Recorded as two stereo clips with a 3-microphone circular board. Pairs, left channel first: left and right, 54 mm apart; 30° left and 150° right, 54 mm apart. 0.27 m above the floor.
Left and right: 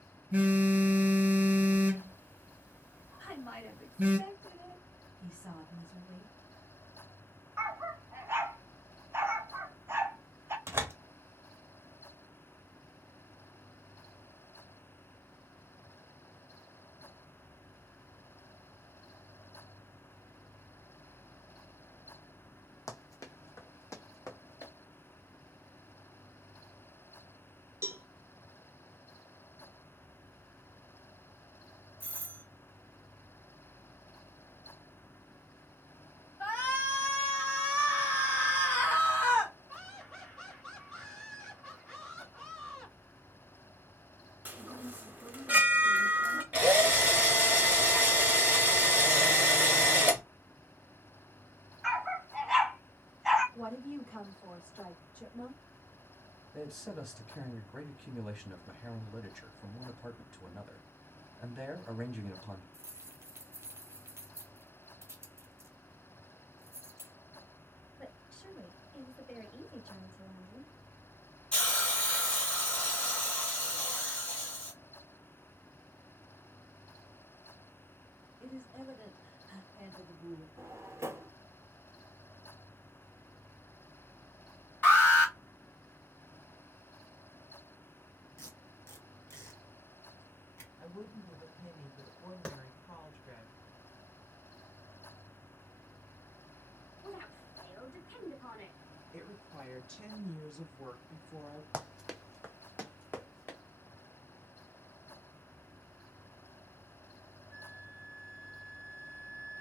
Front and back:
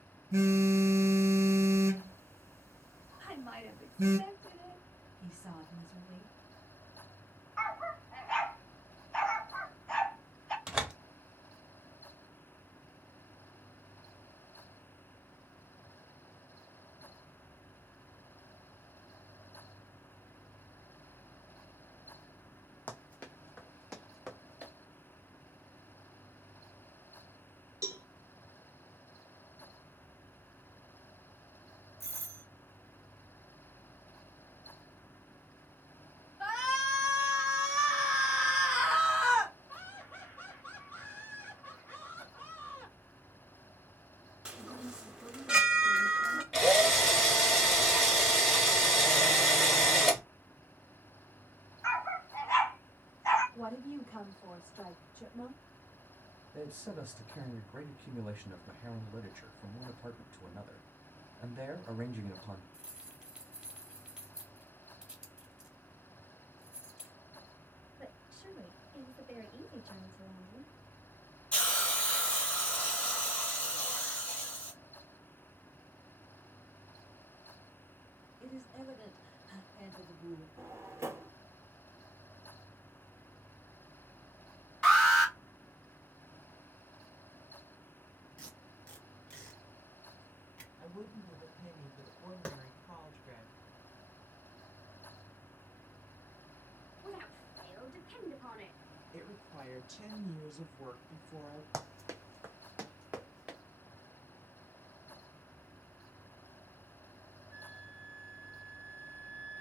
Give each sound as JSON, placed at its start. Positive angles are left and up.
{"t": 0.3, "sound": "a phone buzzing", "azimuth_deg": -150, "distance_m": 0.6}
{"t": 3.2, "sound": "a woman speaking", "azimuth_deg": 145, "distance_m": 1.9}
{"t": 7.6, "sound": "a dog barking", "azimuth_deg": -45, "distance_m": 0.6}
{"t": 10.7, "sound": "a door slam", "azimuth_deg": -80, "distance_m": 0.8}
{"t": 22.9, "sound": "running footsteps", "azimuth_deg": 80, "distance_m": 0.7}
{"t": 27.8, "sound": "a cowbell", "azimuth_deg": -125, "distance_m": 0.6}
{"t": 32.0, "sound": "a doorbell", "azimuth_deg": 125, "distance_m": 1.4}
{"t": 36.4, "sound": "a shout", "azimuth_deg": 130, "distance_m": 1.7}
{"t": 39.7, "sound": "laughter", "azimuth_deg": 25, "distance_m": 1.3}
{"t": 44.5, "sound": "a chime", "azimuth_deg": -90, "distance_m": 0.6}
{"t": 46.5, "sound": "a drill", "azimuth_deg": -55, "distance_m": 1.3}
{"t": 51.8, "sound": "a dog barking", "azimuth_deg": 0, "distance_m": 1.1}
{"t": 53.5, "sound": "a woman speaking", "azimuth_deg": 50, "distance_m": 1.2}
{"t": 56.5, "sound": "a man speaking", "azimuth_deg": 170, "distance_m": 1.3}
{"t": 62.7, "sound": "keys jangling", "azimuth_deg": -75, "distance_m": 0.8}
{"t": 68.0, "sound": "a woman speaking", "azimuth_deg": 150, "distance_m": 1.2}
{"t": 71.5, "sound": "a hiss", "azimuth_deg": 55, "distance_m": 1.4}
{"t": 78.4, "sound": "a woman speaking", "azimuth_deg": -65, "distance_m": 1.3}
{"t": 80.6, "sound": "a drawer", "azimuth_deg": -120, "distance_m": 0.5}
{"t": 84.8, "sound": "an alarm", "azimuth_deg": 105, "distance_m": 2.0}
{"t": 88.4, "sound": "tape being pulled", "azimuth_deg": 90, "distance_m": 1.0}
{"t": 90.8, "sound": "a woman speaking", "azimuth_deg": 105, "distance_m": 2.0}
{"t": 92.5, "sound": "a clap", "azimuth_deg": 50, "distance_m": 0.9}
{"t": 97.0, "sound": "a woman speaking", "azimuth_deg": 110, "distance_m": 1.6}
{"t": 99.1, "sound": "a woman speaking", "azimuth_deg": 140, "distance_m": 1.0}
{"t": 101.7, "sound": "running footsteps", "azimuth_deg": -150, "distance_m": 0.6}
{"t": 107.5, "sound": "a flute", "azimuth_deg": 170, "distance_m": 2.0}